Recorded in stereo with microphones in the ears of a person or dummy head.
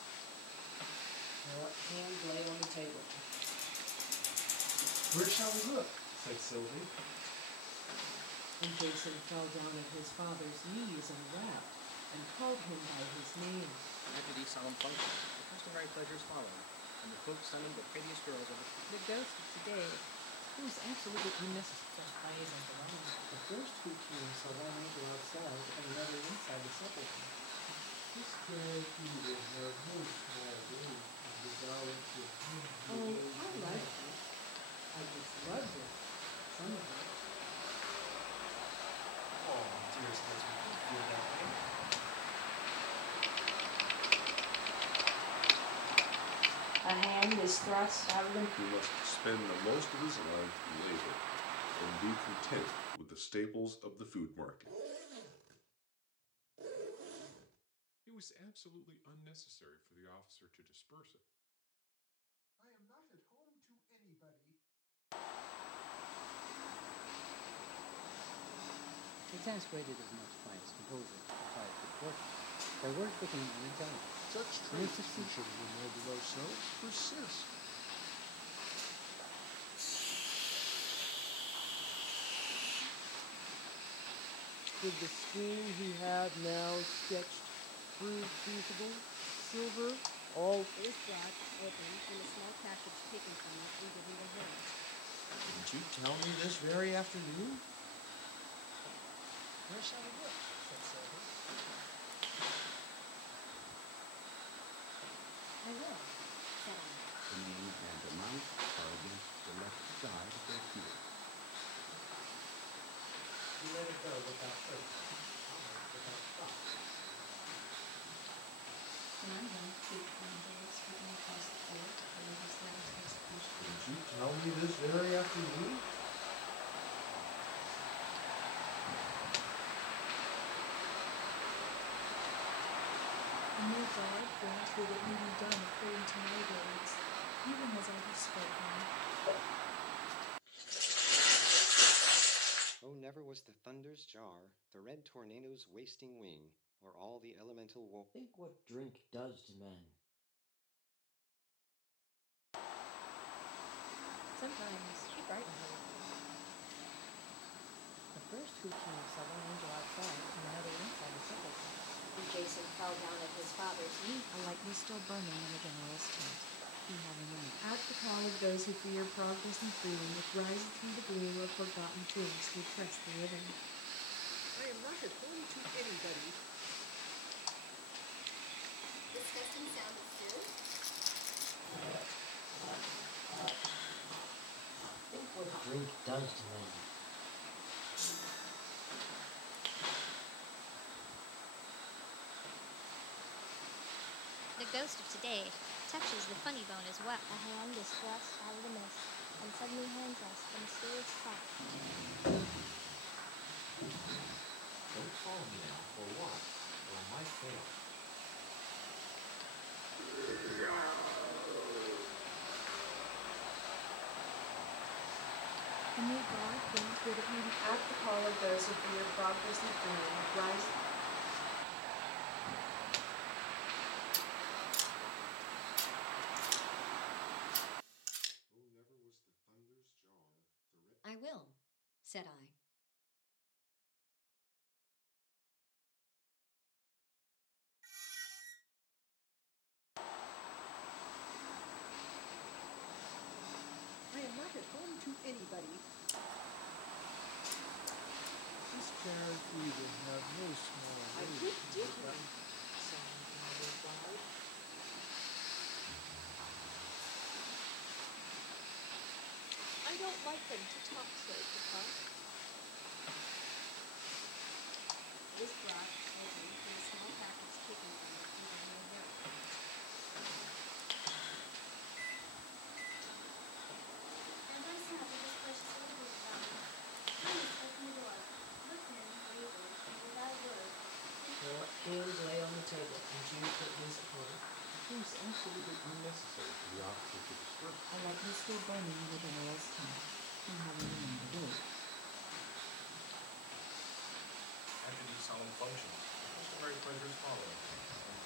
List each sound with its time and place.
1.4 s a man speaking: 30° left (ahead or behind), 9 m; by 3.2 s 35° left (ahead or behind), 8 m
3.3 s keys jangling: 70° left (ahead or behind), 1.9 m
5.1 s a man speaking: 20° left (ahead or behind), 5.5 m
8.6 s a woman speaking: 45° right (ahead or behind), 1.9 m
14.1 s a man speaking: 60° left (ahead or behind), 1.8 m
18.9 s a woman speaking: 50° left (ahead or behind), 0.7 m
20.6 s a man speaking: centre (ahead or behind), 0.8 m
21.9 s a man speaking: 70° right (ahead or behind), 2 m
23.3 s a man speaking: 30° left (ahead or behind), 2.5 m
28.1 s a man speaking: 40° left (ahead or behind), 8.5 m
32.9 s a woman speaking: centre (ahead or behind), 3 m
39.4 s a man speaking: 60° left (ahead or behind), 5 m
43.2 s typing on a keyboard: 5° left (ahead or behind), 1.1 m
46.8 s a woman speaking: 15° left (ahead or behind), 4.5 m
48.6 s a man speaking: 65° left (ahead or behind), 2 m
54.6 s a zipper: 65° right (ahead or behind), 1.8 m
58.1 s a man speaking: 70° left (ahead or behind), 1.8 m
62.6 s a man speaking: 20° left (ahead or behind), 9 m
69.3 s a man speaking: 20° right (ahead or behind), 0.6 m
74.3 s a man speaking: 20° left (ahead or behind), 1.1 m
79.8 s a hiss: 5° left (ahead or behind), 6 m
84.8 s a woman speaking: 15° left (ahead or behind), 0.6 m
90.8 s a woman speaking: 45° left (ahead or behind), 0.6 m
95.5 s a man speaking: 70° left (ahead or behind), 1.7 m
99.7 s a man speaking: 25° right (ahead or behind), 1.2 m
105.6 s a woman speaking: 30° left (ahead or behind), 1.6 m
107.3 s a man speaking: 35° right (ahead or behind), 0.9 m
113.6 s a man speaking: 30° left (ahead or behind), 6.5 m
119.2 s a woman speaking: 25° left (ahead or behind), 7 m
123.6 s a man speaking: 60° left (ahead or behind), 4.5 m
133.6 s a woman speaking: 80° left, 3 m
139.3 s crumpling: 15° left (ahead or behind), 6.5 m
142.8 s a man speaking: 10° right (ahead or behind), 0.9 m
148.1 s a man speaking: 5° left (ahead or behind), 1.8 m
154.4 s a woman speaking: 30° left (ahead or behind), 0.9 m
158.1 s a man speaking: 5° left (ahead or behind), 1.5 m
162.2 s a woman speaking: 15° left (ahead or behind), 2.5 m
164.3 s a woman speaking: 5° right (ahead or behind), 0.5 m
167.6 s a woman speaking: 65° left (ahead or behind), 1.1 m
174.6 s a man speaking: 55° right (ahead or behind), 1.2 m
179.1 s crumpling: 65° left (ahead or behind), 2.5 m
181.6 s chewing: 30° left (ahead or behind), 8 m
185.1 s a man speaking: 5° left (ahead or behind), 4.5 m
188.0 s a chime: 25° left (ahead or behind), 7.5 m
194.6 s a woman speaking: centre (ahead or behind), 0.5 m
197.3 s a woman speaking: 25° left (ahead or behind), 0.5 m
201.6 s a sliding door: 55° left (ahead or behind), 2.5 m
204.9 s a man speaking: 25° left (ahead or behind), 4 m
210.0 s a scream: 75° right (ahead or behind), 1.9 m
216.0 s a woman speaking: 5° right (ahead or behind), 0.7 m
217.6 s a woman speaking: 10° left (ahead or behind), 4.5 m
224.1 s scissors: 55° right (ahead or behind), 2 m
228.5 s a man speaking: 40° left (ahead or behind), 8.5 m
231.0 s a woman speaking: 60° left (ahead or behind), 1.2 m
237.8 s a squeak: 20° right (ahead or behind), 0.5 m
244.1 s a man speaking: 55° left (ahead or behind), 2 m
246.1 s scissors: 20° left (ahead or behind), 1.3 m
248.7 s a man speaking: 50° left (ahead or behind), 0.7 m
251.1 s a woman speaking: 60° left (ahead or behind), 3.5 m
255.9 s a thud: 10° left (ahead or behind), 4.5 m
259.8 s a woman speaking: 20° left (ahead or behind), 1.3 m
265.3 s a woman speaking: 85° left, 1.6 m
272.0 s a microwave: 55° left (ahead or behind), 3 m
274.5 s a woman speaking: 50° left (ahead or behind), 7.5 m
281.4 s a man speaking: 40° left (ahead or behind), 9 m
284.9 s a man speaking: 5° left (ahead or behind), 2 m
287.9 s a woman speaking: 30° right (ahead or behind), 1.5 m
290.8 s a thud: 75° left (ahead or behind), 4 m
294.8 s a man speaking: 80° left, 3.5 m